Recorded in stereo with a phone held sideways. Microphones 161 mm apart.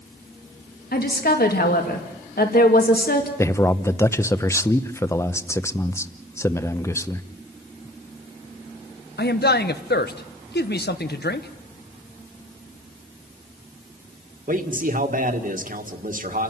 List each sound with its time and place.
0.9 s a woman speaking: 65° left (ahead or behind), 2.5 m
3.4 s a man speaking: 15° left (ahead or behind), 0.8 m
9.2 s a man speaking: 80° left, 1.2 m
14.5 s a man speaking: 55° right (ahead or behind), 1.9 m